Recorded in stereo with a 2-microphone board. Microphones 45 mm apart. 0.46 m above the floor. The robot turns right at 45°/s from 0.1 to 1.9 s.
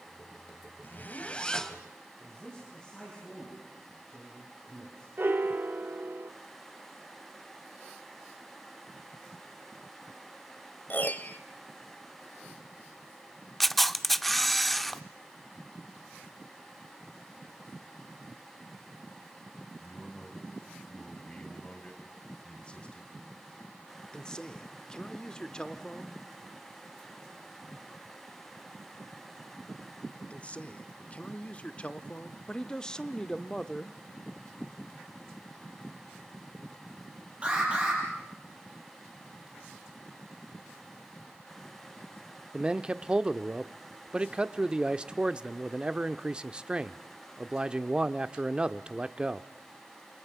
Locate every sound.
0.8 s a zipper: 135° left, 1.6 m; by 1.8 s straight behind, 1.6 m
2.2 s a man speaking: 15° left (ahead or behind), 7.5 m
5.2 s a piano: 45° right (ahead or behind), 1.4 m
10.9 s a piano: 40° left (ahead or behind), 1.1 m
13.6 s a camera shutter: 5° left (ahead or behind), 0.5 m
19.8 s a man speaking: 20° left (ahead or behind), 3 m
24.1 s a man speaking: 15° left (ahead or behind), 1.4 m
30.3 s a man speaking: 25° left (ahead or behind), 0.8 m
32.5 s a man speaking: 15° left (ahead or behind), 0.8 m
37.4 s an alarm: 25° right (ahead or behind), 9 m
42.5 s a man speaking: 20° right (ahead or behind), 0.7 m